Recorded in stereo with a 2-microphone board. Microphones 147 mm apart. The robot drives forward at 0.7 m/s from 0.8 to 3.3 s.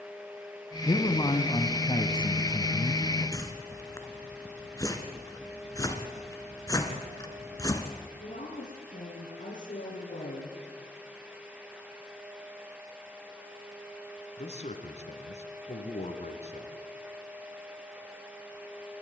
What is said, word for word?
They rely on sight seeing techniques. This circumstance, a war breaks out.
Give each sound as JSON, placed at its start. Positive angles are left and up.
{"t": 0.8, "sound": "a man speaking", "side_deg": 25, "distance_m": 1.7}
{"t": 3.3, "sound": "a whoosh", "side_deg": 25, "distance_m": 1.9}
{"t": 8.2, "sound": "a woman speaking", "side_deg": 55, "distance_m": 6.5}
{"t": 14.4, "sound": "a man speaking", "side_deg": 55, "distance_m": 2.5}